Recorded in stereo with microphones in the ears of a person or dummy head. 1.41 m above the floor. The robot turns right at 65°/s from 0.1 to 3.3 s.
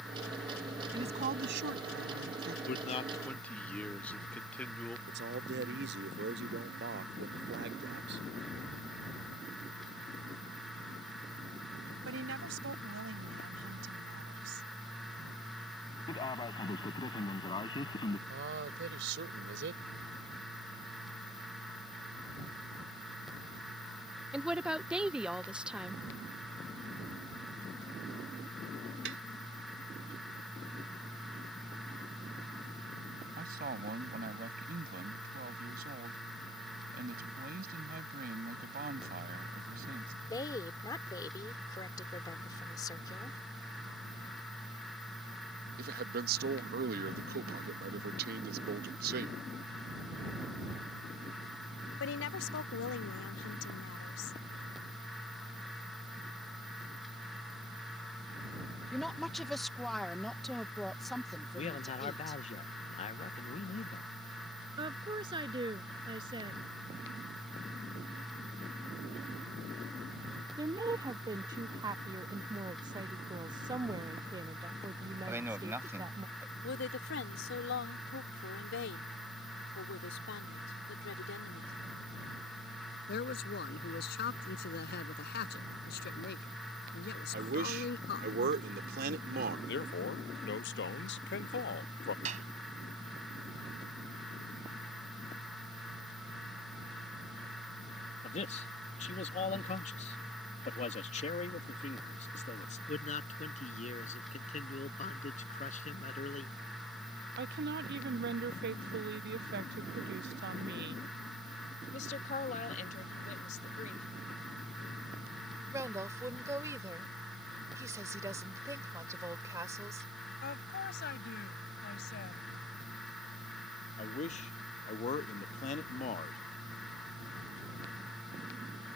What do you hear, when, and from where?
0.9 s a woman speaking: 160° right; by 2.5 s 55° right
2.6 s a man speaking: 125° left; by 5.0 s 170° left
5.1 s a man speaking: 50° right (ahead or behind)
12.1 s a woman speaking: 80° right
16.1 s a man speaking: 25° left (ahead or behind)
18.3 s a man speaking: 70° right (ahead or behind)
24.3 s a woman speaking: 10° right (ahead or behind)
29.1 s tapping: 60° right (ahead or behind)
33.4 s a man speaking: 55° right (ahead or behind)
40.3 s a woman speaking: 20° left (ahead or behind)
45.8 s a man speaking: 55° right (ahead or behind)
52.0 s a woman speaking: 75° left (ahead or behind)
58.9 s a woman speaking: centre (ahead or behind)
61.5 s a man speaking: 40° left (ahead or behind)
64.8 s a woman speaking: 25° right (ahead or behind)
70.6 s a woman speaking: 15° right (ahead or behind)
75.3 s a man speaking: 15° right (ahead or behind)
76.6 s a woman speaking: 70° left (ahead or behind)
83.1 s a man speaking: 60° left (ahead or behind)
87.3 s a man speaking: 60° right (ahead or behind)
89.7 s a man speaking: 55° left (ahead or behind)
92.2 s a clap: 45° right (ahead or behind)
98.2 s a man speaking: 40° left (ahead or behind)
102.9 s a man speaking: 40° left (ahead or behind)
107.4 s a woman speaking: 55° right (ahead or behind)
111.9 s a woman speaking: 40° left (ahead or behind)
115.7 s a woman speaking: 20° right (ahead or behind)
120.4 s a woman speaking: 60° left (ahead or behind)
124.0 s a man speaking: 40° left (ahead or behind)